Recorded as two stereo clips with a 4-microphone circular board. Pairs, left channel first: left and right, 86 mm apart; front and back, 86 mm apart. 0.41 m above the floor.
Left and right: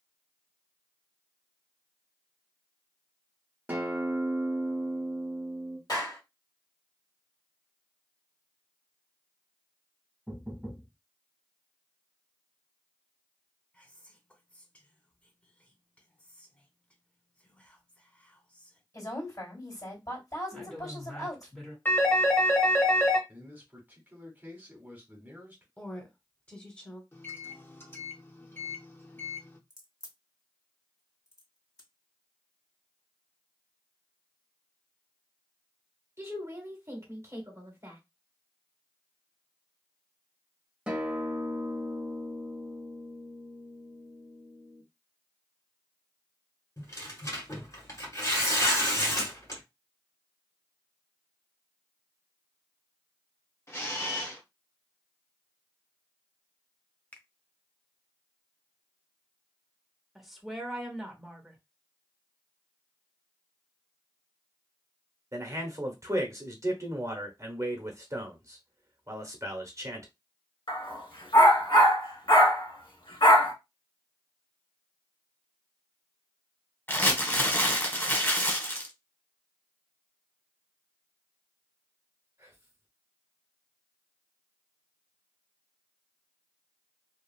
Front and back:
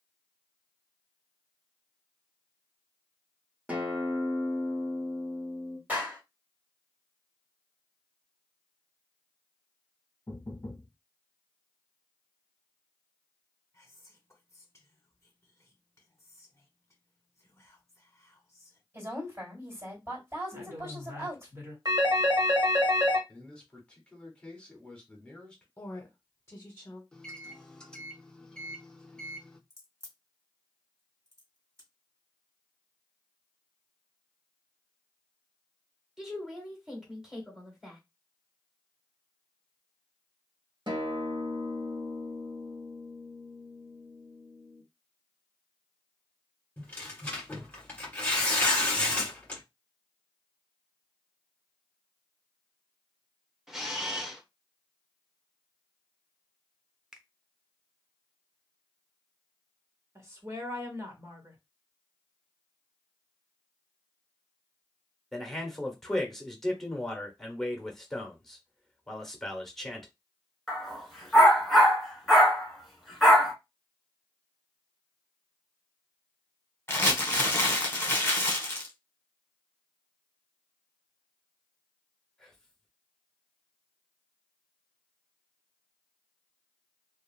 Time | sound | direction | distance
3.7 | a guitar | 125° right | 0.9 m
5.9 | a clap | 110° left | 1.8 m
10.3 | knocking | 10° right | 0.7 m
13.7 | whispering | 25° left | 0.9 m
18.9 | a woman speaking | 125° left | 2 m
20.5 | a woman speaking | 165° left | 1.5 m
21.9 | a phone ringing | 150° left | 1.2 m
23.3 | a man speaking | 60° right | 1.2 m
25.8 | a woman speaking | 35° left | 0.9 m
27.1 | a microwave | 75° left | 0.6 m
29.7 | a crack | 135° left | 2.0 m
36.2 | a woman speaking | 105° right | 1.4 m
40.9 | a guitar | 165° right | 0.9 m
46.8 | tearing paper | 65° left | 1.8 m
53.7 | a camera shutter | 95° left | 0.9 m
57.1 | a finger snap | 110° left | 0.5 m
60.1 | a woman speaking | straight behind | 1.0 m
65.3 | a man speaking | 85° right | 0.9 m
70.7 | a dog barking | 90° left | 1.1 m
76.9 | crumpling | 45° left | 1.0 m
82.4 | whispering | 80° right | 0.9 m